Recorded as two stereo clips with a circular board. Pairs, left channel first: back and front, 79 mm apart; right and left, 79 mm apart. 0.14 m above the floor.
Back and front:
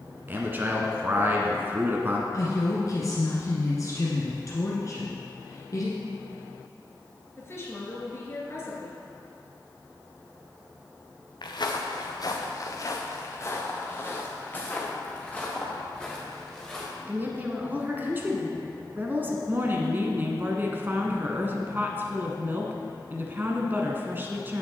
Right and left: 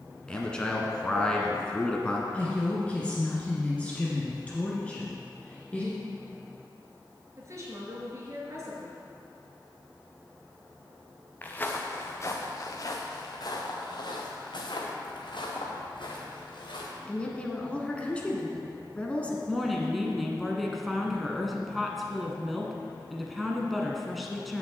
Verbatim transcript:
And the child cried and threw it upon... A yoke is not an instrument of torture. It is... The fishmonger will be here presently. And yet they were all her countrymen. Rebels... Morning and evening, Barbaik found her earthen pots full of milk and a pound of butter freshly churned.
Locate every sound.
0.3 s a man speaking: 25° right, 1.4 m
2.3 s a woman speaking: 155° right, 1.7 m
7.4 s a woman speaking: 130° left, 2.5 m
11.4 s footsteps: 160° right, 1.4 m; by 16.9 s 100° right, 3 m
17.1 s a woman speaking: 30° right, 1.2 m
19.5 s a woman speaking: straight ahead, 1.1 m